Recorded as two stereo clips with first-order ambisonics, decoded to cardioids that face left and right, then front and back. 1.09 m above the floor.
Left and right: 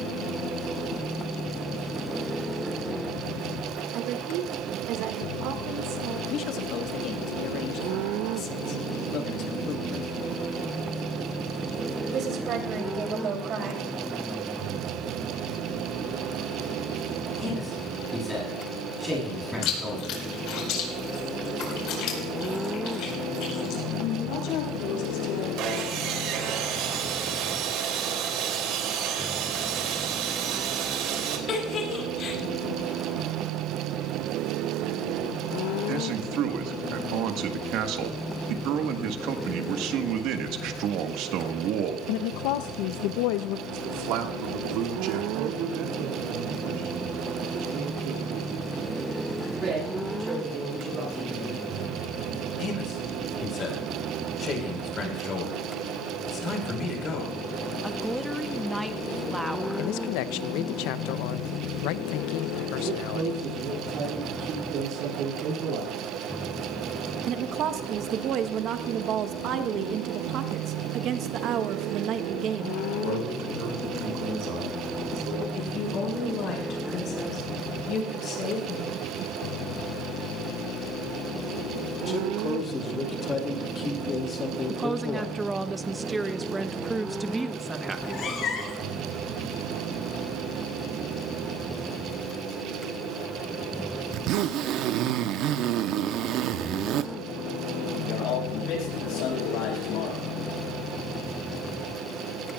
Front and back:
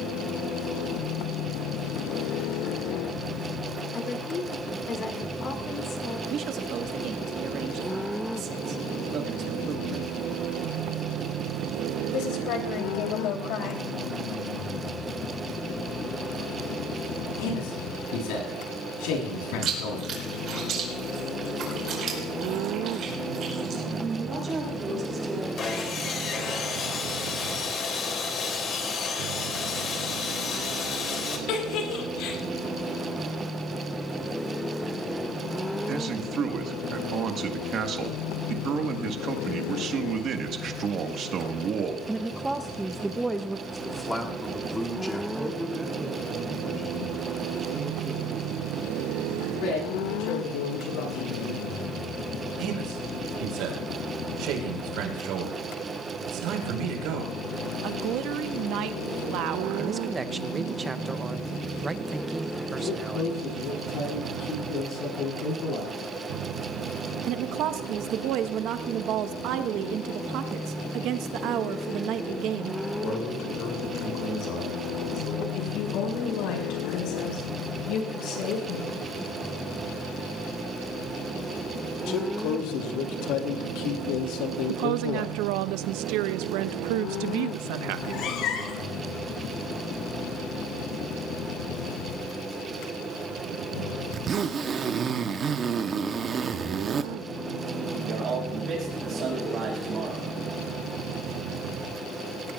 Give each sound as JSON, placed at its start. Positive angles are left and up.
{"t": 3.9, "sound": "a woman speaking", "azimuth_deg": -65, "distance_m": 1.7}
{"t": 6.3, "sound": "a man speaking", "azimuth_deg": 130, "distance_m": 1.5}
{"t": 12.1, "sound": "a woman speaking", "azimuth_deg": -35, "distance_m": 3.0}
{"t": 17.4, "sound": "a man speaking", "azimuth_deg": 5, "distance_m": 8.5}
{"t": 19.6, "sound": "chewing", "azimuth_deg": 125, "distance_m": 4.5}
{"t": 23.9, "sound": "a woman speaking", "azimuth_deg": 110, "distance_m": 6.5}
{"t": 25.6, "sound": "sawing", "azimuth_deg": -60, "distance_m": 2.5}
{"t": 31.5, "sound": "a giggle", "azimuth_deg": 35, "distance_m": 2.5}
{"t": 35.9, "sound": "a man speaking", "azimuth_deg": -125, "distance_m": 1.4}
{"t": 42.1, "sound": "a woman speaking", "azimuth_deg": 100, "distance_m": 0.6}
{"t": 43.7, "sound": "a man speaking", "azimuth_deg": -85, "distance_m": 2.5}
{"t": 45.3, "sound": "a man speaking", "azimuth_deg": -100, "distance_m": 2.0}
{"t": 49.6, "sound": "a woman speaking", "azimuth_deg": -20, "distance_m": 9.5}
{"t": 52.6, "sound": "a man speaking", "azimuth_deg": 150, "distance_m": 4.5}
{"t": 57.8, "sound": "a woman speaking", "azimuth_deg": 180, "distance_m": 0.8}
{"t": 59.8, "sound": "a man speaking", "azimuth_deg": 105, "distance_m": 0.5}
{"t": 62.8, "sound": "a man speaking", "azimuth_deg": -40, "distance_m": 8.0}
{"t": 67.3, "sound": "a woman speaking", "azimuth_deg": -140, "distance_m": 1.0}
{"t": 72.9, "sound": "a man speaking", "azimuth_deg": -50, "distance_m": 9.5}
{"t": 75.5, "sound": "a woman speaking", "azimuth_deg": 35, "distance_m": 5.0}
{"t": 82.1, "sound": "a man speaking", "azimuth_deg": 25, "distance_m": 2.5}
{"t": 84.7, "sound": "a woman speaking", "azimuth_deg": -170, "distance_m": 0.7}
{"t": 88.0, "sound": "a cat meowing", "azimuth_deg": 40, "distance_m": 1.3}
{"t": 94.1, "sound": "a zipper", "azimuth_deg": -120, "distance_m": 0.8}
{"t": 98.0, "sound": "a man speaking", "azimuth_deg": 120, "distance_m": 6.5}